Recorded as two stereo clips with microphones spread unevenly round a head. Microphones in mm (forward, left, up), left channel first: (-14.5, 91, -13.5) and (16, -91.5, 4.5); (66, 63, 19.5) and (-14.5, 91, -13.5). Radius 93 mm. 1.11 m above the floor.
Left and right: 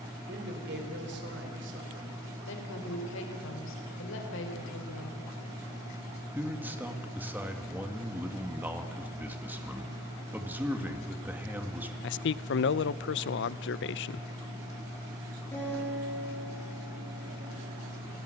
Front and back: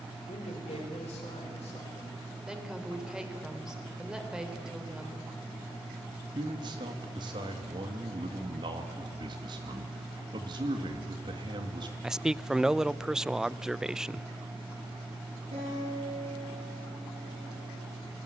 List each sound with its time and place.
0.3 s a man speaking: 45° right, 5 m; by 2.3 s 55° right, 4.5 m
2.5 s a woman speaking: 80° left, 4 m
6.3 s a man speaking: 165° right, 2 m
12.0 s a man speaking: 90° left, 0.6 m
15.5 s a guitar: straight behind, 10 m